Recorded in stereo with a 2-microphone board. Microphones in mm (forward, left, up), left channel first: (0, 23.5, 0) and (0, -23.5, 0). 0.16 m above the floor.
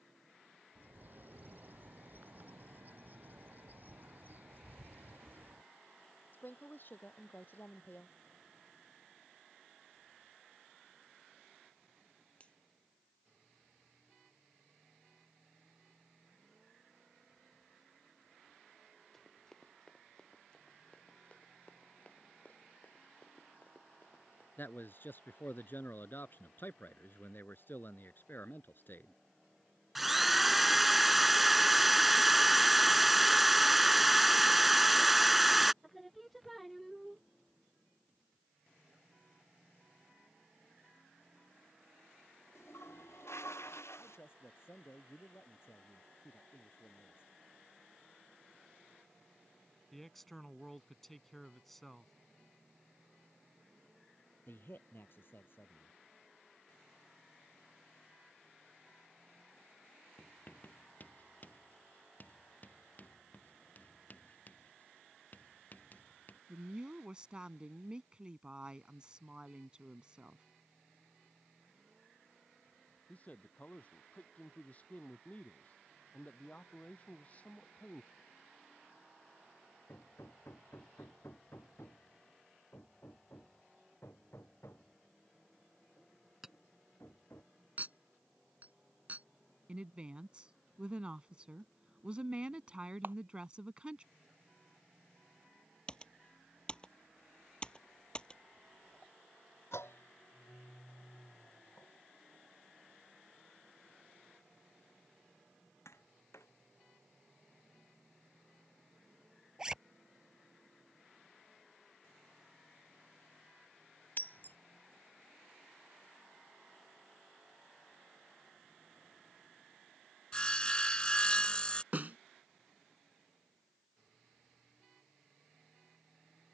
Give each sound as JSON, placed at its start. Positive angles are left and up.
{"t": 0.8, "sound": "a bird", "side_deg": -40}
{"t": 6.3, "sound": "a woman speaking", "side_deg": 45}
{"t": 12.4, "sound": "a finger snap", "side_deg": 30}
{"t": 19.1, "sound": "running footsteps", "side_deg": 15}
{"t": 24.6, "sound": "a man speaking", "side_deg": 50}
{"t": 29.9, "sound": "a drill", "side_deg": -5}
{"t": 35.8, "sound": "singing", "side_deg": 5}
{"t": 42.5, "sound": "a toilet flushing", "side_deg": 80}
{"t": 44.0, "sound": "a man speaking", "side_deg": 55}
{"t": 49.9, "sound": "a man speaking", "side_deg": 5}
{"t": 54.5, "sound": "a man speaking", "side_deg": 55}
{"t": 60.2, "sound": "writing", "side_deg": 45}
{"t": 66.5, "sound": "a woman speaking", "side_deg": -20}
{"t": 73.1, "sound": "a man speaking", "side_deg": 30}
{"t": 79.9, "sound": "hammering", "side_deg": 75}
{"t": 86.4, "sound": "a clink", "side_deg": -5}
{"t": 87.8, "sound": "a clink", "side_deg": -40}
{"t": 89.7, "sound": "a woman speaking", "side_deg": -20}
{"t": 93.0, "sound": "a camera shutter", "side_deg": -45}
{"t": 95.9, "sound": "typing on a keyboard", "side_deg": 20}
{"t": 99.7, "sound": "a bell", "side_deg": 75}
{"t": 105.8, "sound": "tapping", "side_deg": 85}
{"t": 109.6, "sound": "a zipper", "side_deg": -15}
{"t": 114.2, "sound": "breaking glass", "side_deg": 40}
{"t": 120.3, "sound": "sawing", "side_deg": 25}
{"t": 121.9, "sound": "a snare drum", "side_deg": -40}